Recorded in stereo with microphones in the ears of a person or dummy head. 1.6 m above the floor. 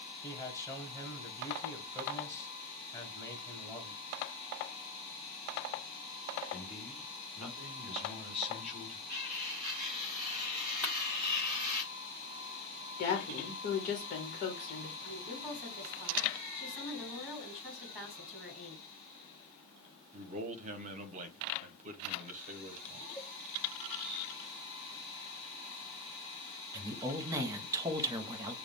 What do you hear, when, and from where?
0.2 s a man speaking: 15° left (ahead or behind), 1.4 m
6.5 s a man speaking: 5° right (ahead or behind), 3 m
9.1 s cutlery clinking: 30° right (ahead or behind), 1.5 m
10.8 s crushing: 5° left (ahead or behind), 1.4 m
13.0 s a woman speaking: 35° left (ahead or behind), 1.2 m
15.0 s a woman speaking: 10° right (ahead or behind), 3.5 m
20.1 s a man speaking: 40° right (ahead or behind), 0.8 m
23.1 s a cowbell: 5° right (ahead or behind), 3.5 m
26.7 s a woman speaking: 15° right (ahead or behind), 1.0 m